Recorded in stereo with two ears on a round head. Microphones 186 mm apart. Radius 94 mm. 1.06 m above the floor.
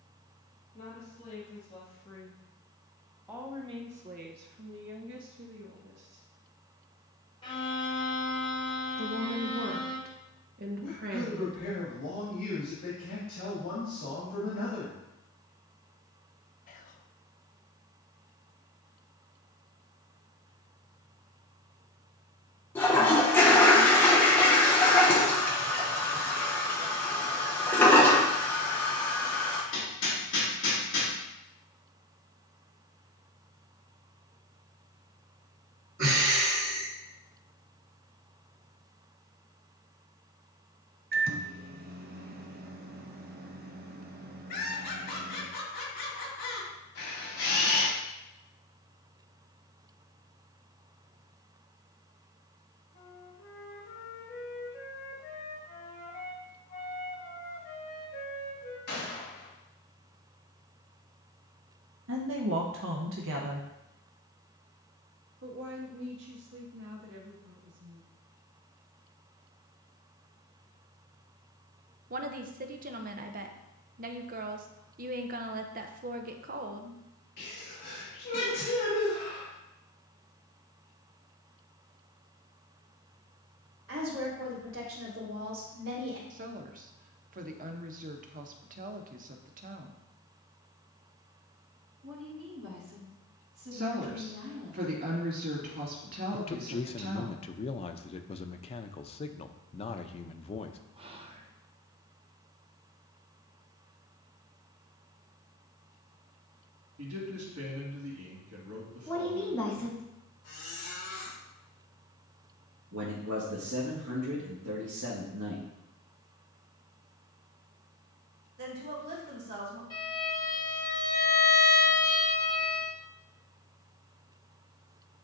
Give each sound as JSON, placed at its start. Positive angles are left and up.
{"t": 0.7, "sound": "a woman speaking", "side_deg": 35, "distance_m": 2.5}
{"t": 7.4, "sound": "a violin", "side_deg": 25, "distance_m": 1.5}
{"t": 9.0, "sound": "a woman speaking", "side_deg": -50, "distance_m": 1.1}
{"t": 10.8, "sound": "a man speaking", "side_deg": 80, "distance_m": 2.0}
{"t": 16.7, "sound": "whispering", "side_deg": 40, "distance_m": 0.8}
{"t": 22.8, "sound": "a toilet flushing", "side_deg": 10, "distance_m": 1.0}
{"t": 29.7, "sound": "hammering", "side_deg": 60, "distance_m": 2.5}
{"t": 36.0, "sound": "breathing", "side_deg": -60, "distance_m": 2.5}
{"t": 41.1, "sound": "a microwave", "side_deg": -45, "distance_m": 0.6}
{"t": 44.5, "sound": "laughter", "side_deg": 45, "distance_m": 2.5}
{"t": 47.0, "sound": "a camera shutter", "side_deg": 50, "distance_m": 3.5}
{"t": 52.9, "sound": "a flute", "side_deg": 40, "distance_m": 3.0}
{"t": 58.9, "sound": "a gunshot", "side_deg": 50, "distance_m": 2.5}
{"t": 62.1, "sound": "a woman speaking", "side_deg": -70, "distance_m": 0.8}
{"t": 65.4, "sound": "a woman speaking", "side_deg": -65, "distance_m": 1.0}
{"t": 72.1, "sound": "a woman speaking", "side_deg": -40, "distance_m": 0.6}
{"t": 77.4, "sound": "a sneeze", "side_deg": 50, "distance_m": 3.0}
{"t": 83.9, "sound": "a woman speaking", "side_deg": -70, "distance_m": 3.0}
{"t": 86.3, "sound": "a woman speaking", "side_deg": -40, "distance_m": 0.8}
{"t": 92.0, "sound": "a woman speaking", "side_deg": -50, "distance_m": 2.0}
{"t": 93.7, "sound": "a woman speaking", "side_deg": -50, "distance_m": 2.5}
{"t": 96.3, "sound": "a man speaking", "side_deg": 30, "distance_m": 0.5}
{"t": 101.0, "sound": "whispering", "side_deg": -30, "distance_m": 0.6}
{"t": 107.0, "sound": "a man speaking", "side_deg": -75, "distance_m": 2.0}
{"t": 109.1, "sound": "a woman speaking", "side_deg": 10, "distance_m": 1.5}
{"t": 110.4, "sound": "a squeak", "side_deg": 75, "distance_m": 3.5}
{"t": 112.9, "sound": "a man speaking", "side_deg": -85, "distance_m": 1.6}
{"t": 118.6, "sound": "a woman speaking", "side_deg": -55, "distance_m": 1.9}
{"t": 119.9, "sound": "a violin", "side_deg": 20, "distance_m": 2.0}